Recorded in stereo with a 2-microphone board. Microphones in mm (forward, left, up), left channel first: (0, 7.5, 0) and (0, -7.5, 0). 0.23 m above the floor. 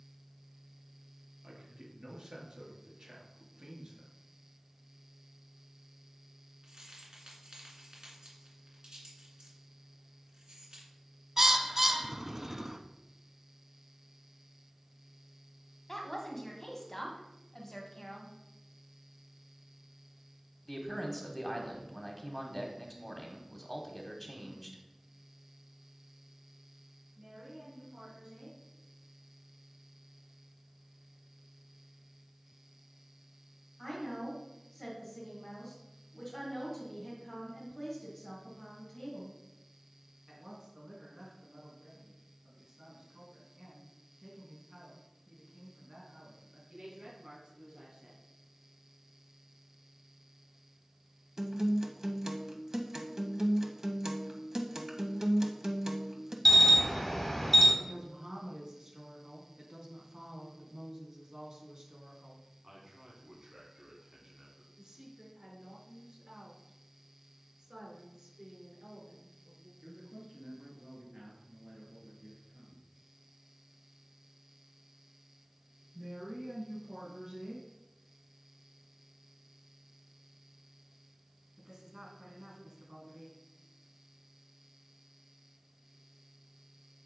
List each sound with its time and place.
1.4 s a man speaking: 70° right (ahead or behind), 3 m
6.6 s keys jangling: 65° right (ahead or behind), 2 m
11.4 s a bird: 30° right (ahead or behind), 0.6 m
15.9 s a woman speaking: 20° left (ahead or behind), 1.5 m
20.6 s a man speaking: 5° left (ahead or behind), 1.1 m
27.2 s a woman speaking: 50° right (ahead or behind), 2.5 m
33.8 s a woman speaking: 25° left (ahead or behind), 1.9 m
40.3 s a man speaking: 50° right (ahead or behind), 3 m
46.7 s a man speaking: 70° right (ahead or behind), 4 m
51.4 s a guitar: 35° right (ahead or behind), 0.8 m
56.5 s an alarm: 10° left (ahead or behind), 2 m
57.8 s a woman speaking: 50° right (ahead or behind), 2.5 m
62.6 s a man speaking: 50° right (ahead or behind), 1.7 m
64.8 s a woman speaking: 65° right (ahead or behind), 3 m
69.8 s a man speaking: 65° right (ahead or behind), 4 m
75.9 s a woman speaking: 65° right (ahead or behind), 3.5 m
81.6 s a woman speaking: 50° right (ahead or behind), 2.5 m